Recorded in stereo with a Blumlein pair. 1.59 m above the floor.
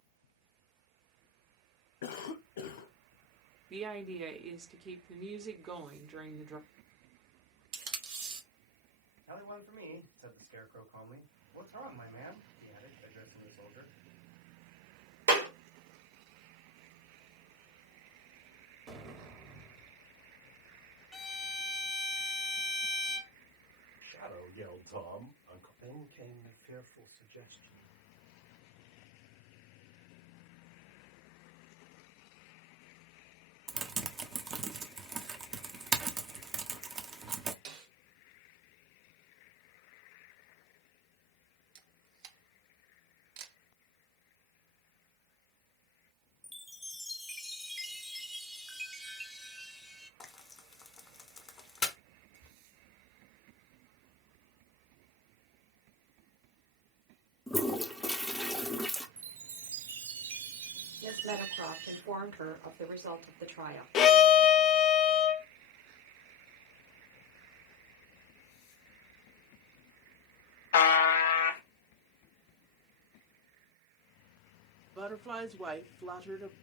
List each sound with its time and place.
2.0 s a cough: 60° left, 0.6 m
3.7 s a woman speaking: 30° right, 0.8 m
7.7 s tape being pulled: 45° right, 1.1 m
9.3 s a man speaking: 70° right, 1.6 m
15.3 s a clap: 60° right, 1.2 m
18.9 s an explosion: 30° right, 1.0 m
21.1 s a violin: 15° left, 0.8 m
24.0 s a man speaking: 70° right, 1.5 m
25.8 s a man speaking: 70° right, 1.4 m
33.7 s typing on a keyboard: 25° right, 0.7 m
37.6 s a snare drum: 45° right, 1.0 m
41.8 s a camera shutter: 45° right, 0.6 m
46.4 s a chime: straight ahead, 0.5 m
50.2 s frying: 20° left, 1.0 m
52.3 s tearing paper: 55° right, 1.2 m
57.5 s a toilet flushing: straight ahead, 0.7 m
59.2 s a chime: 55° right, 0.7 m
61.0 s a woman speaking: 60° right, 1.2 m
63.9 s a violin: 35° left, 0.6 m
70.7 s a buzzer: 60° left, 0.5 m
75.0 s a woman speaking: 20° right, 0.8 m